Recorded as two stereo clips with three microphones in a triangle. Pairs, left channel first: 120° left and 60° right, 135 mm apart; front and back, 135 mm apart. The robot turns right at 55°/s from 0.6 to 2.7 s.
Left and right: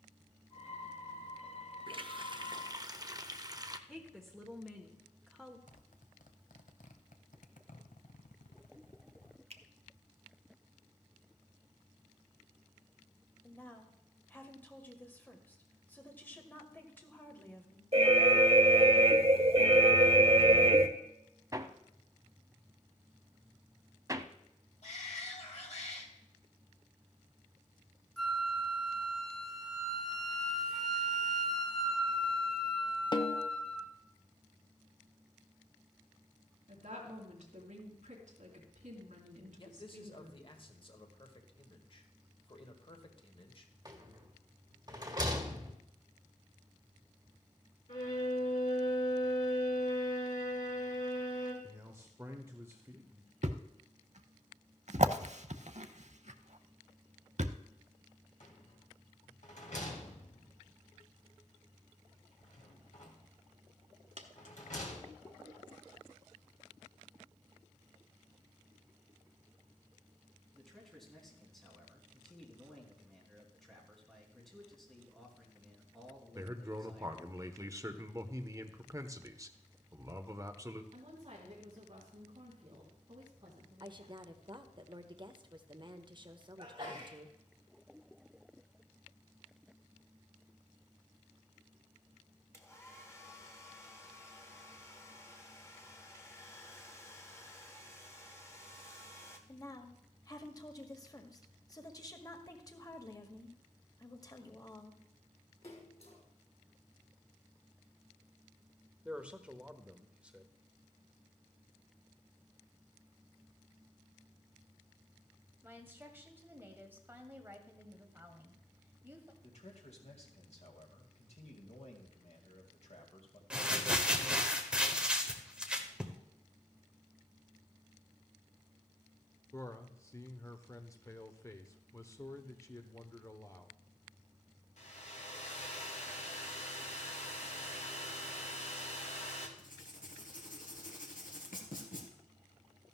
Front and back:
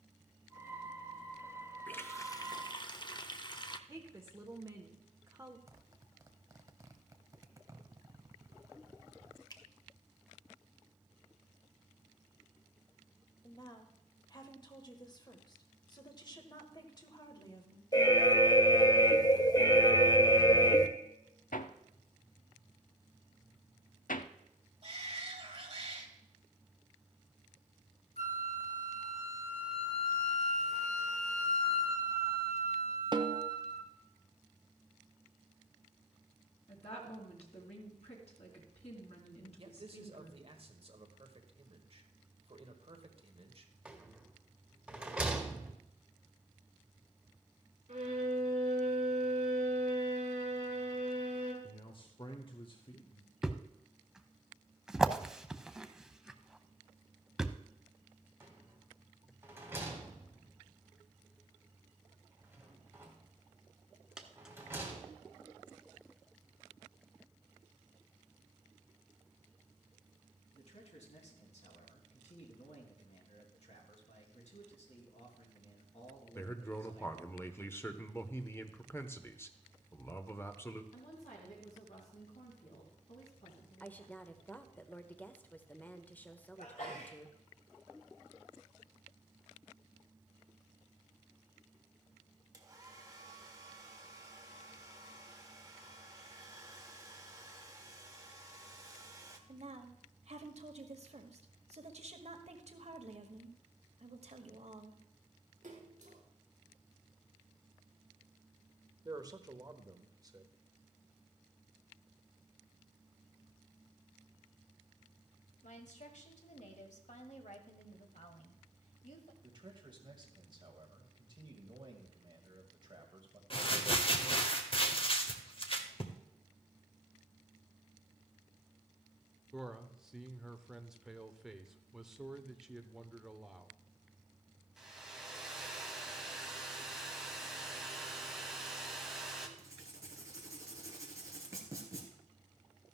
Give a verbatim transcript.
Take this little menu. Color. And now, having told you this first, so that you should not think too hardly of me. At that moment, the ring pricked like a pin running into his finger. This is of the essence of a perfect image. For in a perfect image, Al sprang to his feet. The treacherous Mexicans, however, continued annoying the commander of the trappers by gratuitously offering the men all the... There had grown upon him lately certain bohemian propensities, a love of absolute... On one side of it was a rustling cornfield, always pleasant. I should not have thought that Lord de Guest was the man to show so much gratitude. And now, having told you this first, so that you should not think too hardly of me, I will tell you all. There are such a lot of them, he said. My instruction to the natives finally ripened into the following. You the treacherous Mexicans, however, continued annoying the commander of the trappers by... Dora, seeing her friend's pale face, was sorry that she had wondered aloud.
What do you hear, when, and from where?
1.9 s a running tap: 65° right, 0.6 m; by 3.8 s 20° right, 0.6 m
3.9 s a woman speaking: 155° right, 1.2 m
5.7 s a zipper: 115° left, 0.9 m
9.5 s a finger snap: 50° right, 0.9 m
13.4 s a woman speaking: 50° left, 1.6 m
17.9 s an alarm: 45° right, 0.8 m
21.5 s hammering: 5° left, 0.6 m
24.8 s a shout: 140° left, 2.5 m
28.2 s a flute: 30° left, 2 m
33.1 s a snare drum: 150° left, 0.6 m
36.7 s a woman speaking: 35° right, 3.5 m
39.6 s a man speaking: 155° left, 1.5 m
43.9 s a rattle: 100° right, 1.8 m
47.9 s a violin: 145° left, 4 m
51.6 s a man speaking: straight ahead, 0.9 m
53.4 s a thud: 95° right, 0.6 m
58.4 s a rattle: 110° left, 2.5 m
64.2 s a dropped coin: 95° right, 1.0 m
70.5 s a man speaking: 35° left, 3.5 m
76.3 s a man speaking: 40° right, 0.8 m
80.9 s a woman speaking: 10° right, 4 m
83.8 s a woman speaking: 70° right, 0.9 m
86.6 s a sneeze: 10° right, 6 m
92.5 s a hair dryer: 155° left, 1.3 m
99.5 s a woman speaking: 175° left, 1.4 m
105.6 s a splash: 160° left, 2.5 m
109.0 s a man speaking: 140° right, 0.9 m
115.6 s a woman speaking: 10° left, 1.7 m
119.4 s a man speaking: 135° left, 2 m
123.5 s crumpling: 20° left, 1.1 m
129.5 s a man speaking: 100° left, 0.8 m
134.8 s a hair dryer: 95° left, 1.7 m
139.6 s writing: 115° left, 2.5 m